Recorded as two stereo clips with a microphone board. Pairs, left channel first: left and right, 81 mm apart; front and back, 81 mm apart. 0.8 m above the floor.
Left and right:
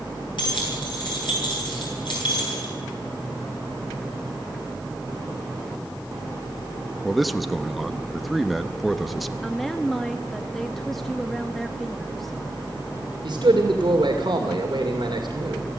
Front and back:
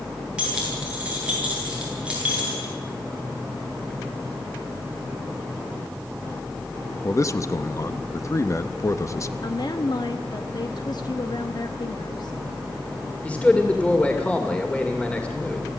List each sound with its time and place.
0.4 s keys jangling: 105° left, 8.5 m
7.0 s a man speaking: straight ahead, 0.9 m
9.4 s a woman speaking: 5° left, 1.0 m
13.2 s a man speaking: 75° right, 2.5 m